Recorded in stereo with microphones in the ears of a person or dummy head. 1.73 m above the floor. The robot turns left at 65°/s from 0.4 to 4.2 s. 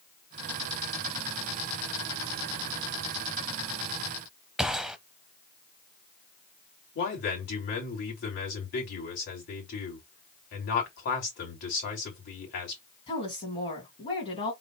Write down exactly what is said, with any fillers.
Why then do men leave them as ambiguous as they do, and not class them decisively as... Tell us some more. Where did all...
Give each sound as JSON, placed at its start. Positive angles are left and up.
{"t": 4.6, "sound": "a gunshot", "side_deg": -5, "distance_m": 0.6}
{"t": 7.0, "sound": "a man speaking", "side_deg": 55, "distance_m": 2.5}
{"t": 13.1, "sound": "a woman speaking", "side_deg": 35, "distance_m": 2.0}